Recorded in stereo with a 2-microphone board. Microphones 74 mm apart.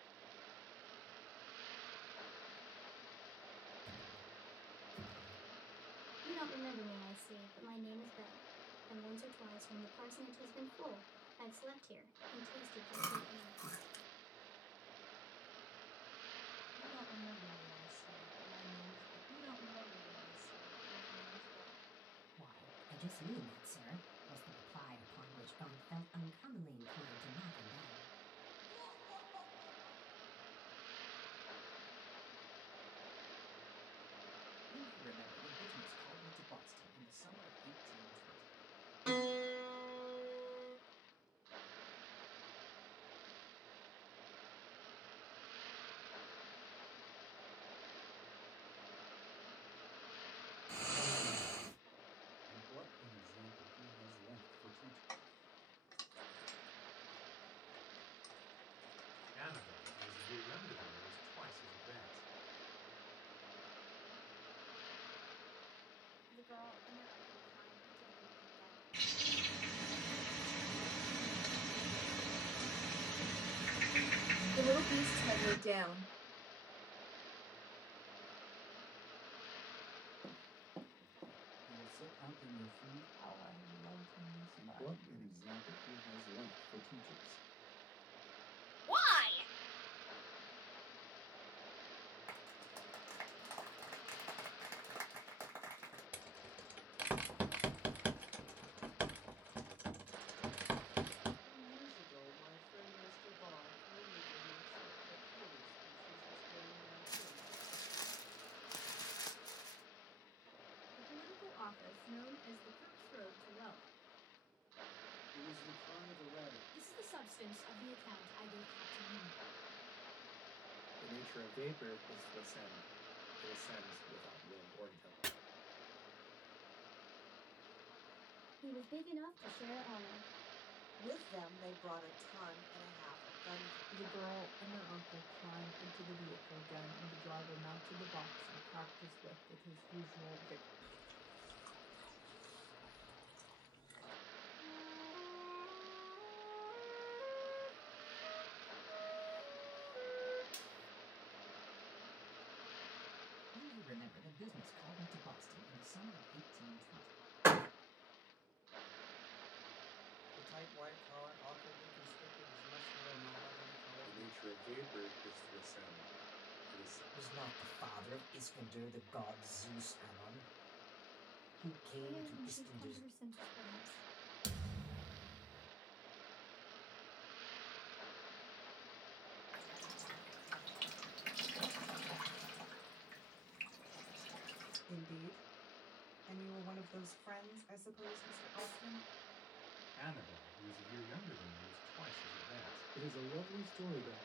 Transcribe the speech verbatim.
You don't remember me, I see, but my name is Belle, and once or twice when the parsonage has been full, I've slept here and tasted your sweet air. You don't remember me, I see, but my name is Belle. You don't remember me, I see, but my name is Belle. Why, I just mean that, sir, was the reply upon which Bond felt uncommonly inclined to knock him down. You remember when business called me to Boston in the summer of eighteen twenty. And what an example he has left for teaching. Annabelle was remembered as twice as bad. The girl and her uncle climbed into the roof again. The little beast's head went down. You will sit out in your food. How I love him. What an example he has left for teachers. Why? Office known as the Crook's Road to Wealth. It was the cry of a rabbit. This is the substance of the account I gave Captain Nemo. The nature of vapor is to ascend. It ascends without will or intelligence. He was big enough to share honor. With them, they brought a ton and a half of gun. The girl and her uncle climbed into the vehicle again, and the driver mounted the box and cracked his whip with his usual vigor. Remember that business called me to Boston in the summer of eighteen twenty. The tight white collar awkwardly constricted his muscular mahogany collar. The nature of vapor is to ascend. It is was not the father of Iskander, the god Zeus Ammon, who came yeah, to Iskander's... Indeed. And you were one of those friends, I suppose, Mister Austin? Annabelle, who is a year younger than me, is twice as advanced. It is a lovely story, though.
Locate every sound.
3.9 s a thud: 25° right (ahead or behind), 0.6 m
6.2 s a woman speaking: 25° right (ahead or behind), 0.9 m
12.9 s chewing: 40° left (ahead or behind), 0.6 m
16.8 s a woman speaking: 10° right (ahead or behind), 1.4 m
19.3 s a woman speaking: 5° left (ahead or behind), 1.3 m
22.4 s a woman speaking: 15° left (ahead or behind), 1.7 m
28.7 s laughter: 45° left (ahead or behind), 2.0 m
34.7 s a man speaking: 30° right (ahead or behind), 1.2 m
39.1 s a piano: 15° right (ahead or behind), 1.5 m
50.7 s snoring: 30° left (ahead or behind), 1.6 m
52.5 s a man speaking: 40° left (ahead or behind), 1.4 m
55.1 s keys jangling: 50° left (ahead or behind), 0.9 m
59.4 s a man speaking: 5° right (ahead or behind), 1.5 m
66.3 s a woman speaking: 45° left (ahead or behind), 1.5 m
68.9 s a bird: centre (ahead or behind), 1.7 m
74.6 s a woman speaking: 35° right (ahead or behind), 1.1 m
80.2 s running footsteps: 5° left (ahead or behind), 0.6 m; by 81.4 s 55° right (ahead or behind), 0.6 m
81.7 s a man speaking: 30° left (ahead or behind), 1.4 m
83.2 s a woman speaking: 50° left (ahead or behind), 1.6 m
84.6 s a man speaking: 15° left (ahead or behind), 0.8 m
88.9 s a shout: 25° left (ahead or behind), 1.3 m
92.3 s a clap: 35° right (ahead or behind), 1.4 m
96.1 s a rattle: 20° right (ahead or behind), 0.7 m
101.5 s a woman speaking: 5° left (ahead or behind), 1.7 m
107.1 s crumpling: 60° left (ahead or behind), 0.5 m
111.0 s a woman speaking: 15° left (ahead or behind), 0.9 m
115.3 s a man speaking: 30° left (ahead or behind), 1.6 m
116.7 s a woman speaking: 15° right (ahead or behind), 1.0 m
121.0 s a man speaking: 15° left (ahead or behind), 0.8 m
125.2 s chopping: 10° left (ahead or behind), 0.6 m
128.6 s a woman speaking: 20° left (ahead or behind), 1.2 m
131.0 s a woman speaking: 25° right (ahead or behind), 1.1 m
133.9 s a woman speaking: 20° right (ahead or behind), 0.8 m
140.8 s chewing: 75° left (ahead or behind), 1.1 m
144.6 s a flute: 20° right (ahead or behind), 1.0 m
150.5 s frying: 20° left (ahead or behind), 0.9 m
153.5 s a man speaking: 40° right (ahead or behind), 1.5 m
157.4 s a door slam: 30° right (ahead or behind), 0.7 m
160.3 s a man speaking: 20° right (ahead or behind), 1.0 m
164.1 s a man speaking: 5° left (ahead or behind), 1.0 m
167.1 s a man speaking: 10° left (ahead or behind), 1.7 m
172.0 s a woman speaking: 10° left (ahead or behind), 0.9 m
174.4 s a thud: 85° right, 0.7 m
179.5 s dripping: 5° left (ahead or behind), 1.4 m
184.9 s a woman speaking: 10° left (ahead or behind), 1.8 m
188.6 s a snare drum: 35° left (ahead or behind), 1.7 m
190.0 s a man speaking: 20° left (ahead or behind), 1.5 m
192.9 s a man speaking: 15° right (ahead or behind), 1.2 m